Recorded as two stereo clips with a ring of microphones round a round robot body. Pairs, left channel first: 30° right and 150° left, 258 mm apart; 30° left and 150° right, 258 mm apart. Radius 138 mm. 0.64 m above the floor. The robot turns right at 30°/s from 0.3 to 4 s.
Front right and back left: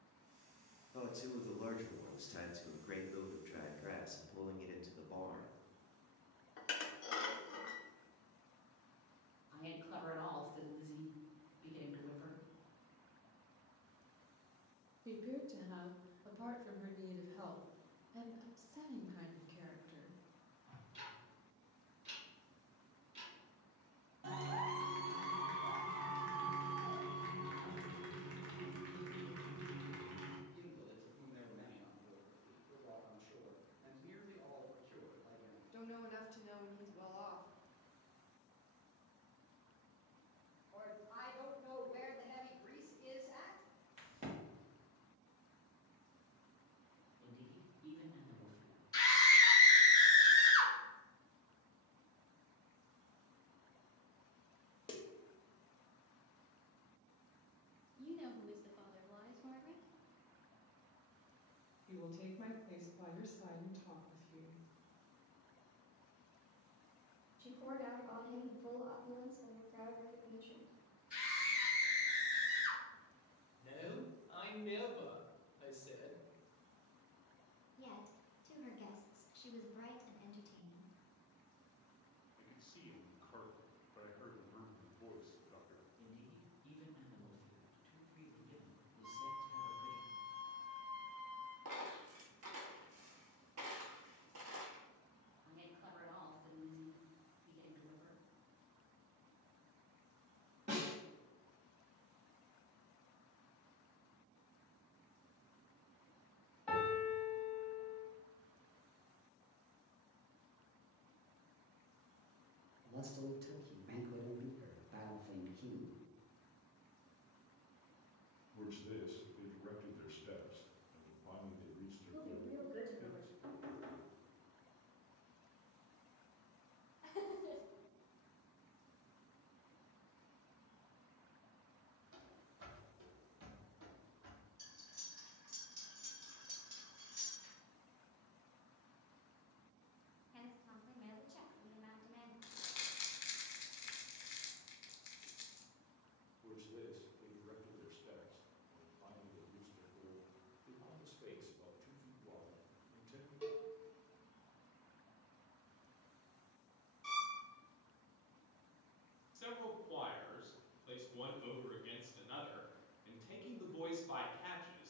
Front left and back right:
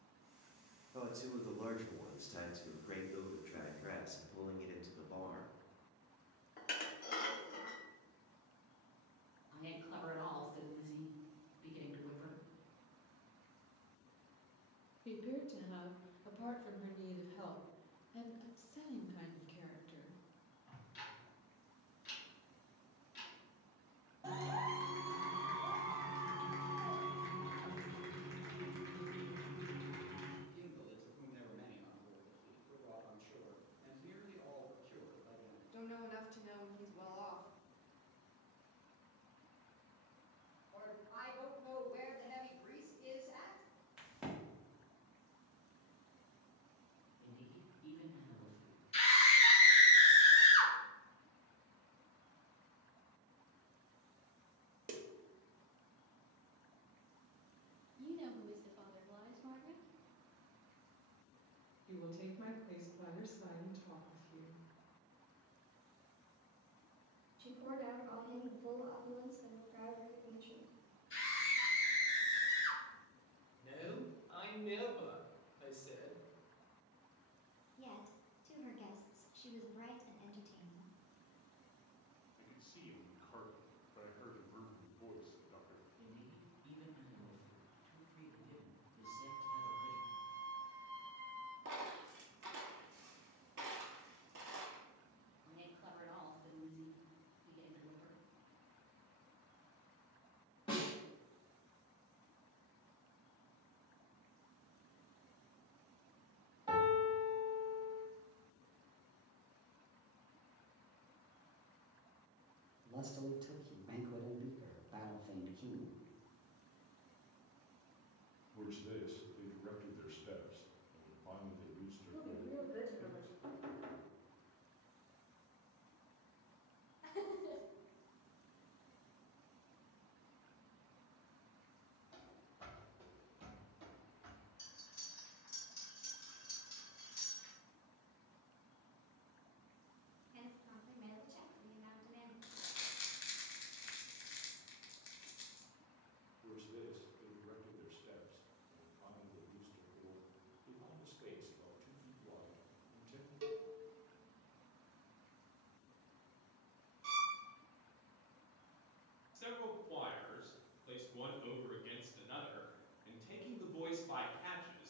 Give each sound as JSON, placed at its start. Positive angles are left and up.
{"t": 0.9, "sound": "a man speaking", "azimuth_deg": -85, "distance_m": 0.6}
{"t": 6.6, "sound": "dishes clattering", "azimuth_deg": -15, "distance_m": 0.5}
{"t": 9.5, "sound": "a woman speaking", "azimuth_deg": 5, "distance_m": 1.9}
{"t": 15.1, "sound": "a woman speaking", "azimuth_deg": 80, "distance_m": 0.7}
{"t": 20.7, "sound": "ticking", "azimuth_deg": 85, "distance_m": 1.7}
{"t": 24.2, "sound": "a clap", "azimuth_deg": 135, "distance_m": 0.7}
{"t": 30.5, "sound": "a man speaking", "azimuth_deg": 170, "distance_m": 1.5}
{"t": 35.7, "sound": "a woman speaking", "azimuth_deg": 0, "distance_m": 0.6}
{"t": 40.7, "sound": "a woman speaking", "azimuth_deg": 45, "distance_m": 0.8}
{"t": 44.0, "sound": "a crack", "azimuth_deg": 125, "distance_m": 1.2}
{"t": 47.2, "sound": "a man speaking", "azimuth_deg": 40, "distance_m": 1.8}
{"t": 48.9, "sound": "a scream", "azimuth_deg": 20, "distance_m": 0.5}
{"t": 54.9, "sound": "a snare drum", "azimuth_deg": -100, "distance_m": 0.5}
{"t": 58.0, "sound": "a woman speaking", "azimuth_deg": -130, "distance_m": 0.5}
{"t": 61.9, "sound": "a woman speaking", "azimuth_deg": 10, "distance_m": 1.4}
{"t": 67.4, "sound": "a woman speaking", "azimuth_deg": -135, "distance_m": 1.0}
{"t": 71.1, "sound": "a scream", "azimuth_deg": 65, "distance_m": 1.6}
{"t": 73.6, "sound": "a man speaking", "azimuth_deg": -5, "distance_m": 0.8}
{"t": 77.8, "sound": "a woman speaking", "azimuth_deg": -20, "distance_m": 0.7}
{"t": 82.4, "sound": "a man speaking", "azimuth_deg": 0, "distance_m": 0.6}
{"t": 86.0, "sound": "a man speaking", "azimuth_deg": -115, "distance_m": 1.0}
{"t": 89.0, "sound": "a flute", "azimuth_deg": 15, "distance_m": 1.9}
{"t": 91.7, "sound": "a dropped coin", "azimuth_deg": 170, "distance_m": 1.0}
{"t": 95.5, "sound": "a woman speaking", "azimuth_deg": 155, "distance_m": 1.0}
{"t": 100.7, "sound": "a snare drum", "azimuth_deg": 95, "distance_m": 1.4}
{"t": 106.7, "sound": "a piano", "azimuth_deg": -105, "distance_m": 1.1}
{"t": 112.8, "sound": "a man speaking", "azimuth_deg": 150, "distance_m": 0.8}
{"t": 118.5, "sound": "a man speaking", "azimuth_deg": -50, "distance_m": 0.7}
{"t": 122.1, "sound": "a woman speaking", "azimuth_deg": 110, "distance_m": 0.8}
{"t": 123.4, "sound": "knocking", "azimuth_deg": 150, "distance_m": 1.4}
{"t": 127.0, "sound": "laughter", "azimuth_deg": 10, "distance_m": 0.6}
{"t": 132.1, "sound": "running footsteps", "azimuth_deg": 95, "distance_m": 1.2}
{"t": 134.6, "sound": "cutlery clinking", "azimuth_deg": 85, "distance_m": 1.3}
{"t": 140.3, "sound": "a woman speaking", "azimuth_deg": -120, "distance_m": 1.0}
{"t": 142.4, "sound": "crumpling", "azimuth_deg": -10, "distance_m": 0.5}
{"t": 146.4, "sound": "a man speaking", "azimuth_deg": -150, "distance_m": 0.7}
{"t": 153.4, "sound": "a cowbell", "azimuth_deg": -125, "distance_m": 0.6}
{"t": 157.0, "sound": "a violin", "azimuth_deg": -120, "distance_m": 0.7}
{"t": 159.3, "sound": "a man speaking", "azimuth_deg": -10, "distance_m": 1.2}